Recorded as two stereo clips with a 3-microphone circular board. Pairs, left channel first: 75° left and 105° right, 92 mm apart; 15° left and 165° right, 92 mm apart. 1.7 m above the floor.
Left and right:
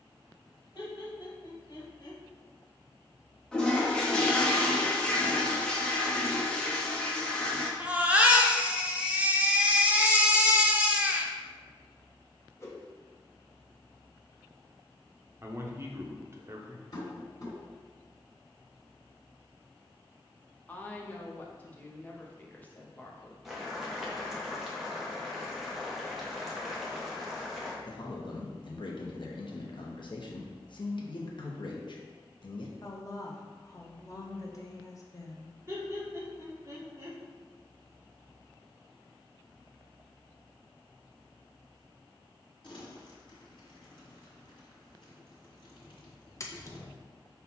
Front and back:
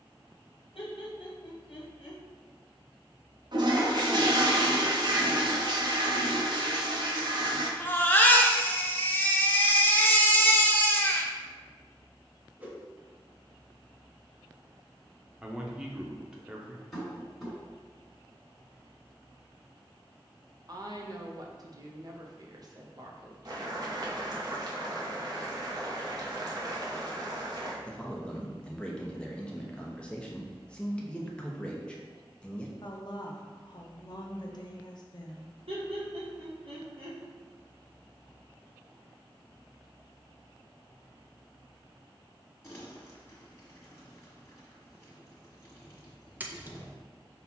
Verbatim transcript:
I went eagerly to every door. I know what to do, never fear, said Bartley. To follow them and break into their intimate conversation seemed to be an outrage, and yet... Allah, how long the day has been.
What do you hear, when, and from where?
0.8 s laughter: 30° left, 1.4 m
3.5 s a toilet flushing: 155° left, 0.8 m
7.8 s a baby crying: 40° right, 0.5 m
12.6 s a whoosh: 125° left, 0.9 m
15.4 s a man speaking: 95° right, 0.6 m
16.9 s tapping: 100° left, 2 m
20.7 s a woman speaking: 145° left, 0.8 m
23.4 s boiling: 170° left, 0.9 m
27.9 s a man speaking: 90° left, 0.8 m
32.8 s a woman speaking: 35° left, 0.6 m
35.7 s laughter: 165° right, 1.6 m
42.6 s crumpling: 70° left, 1.7 m
46.4 s a splash: 125° left, 0.5 m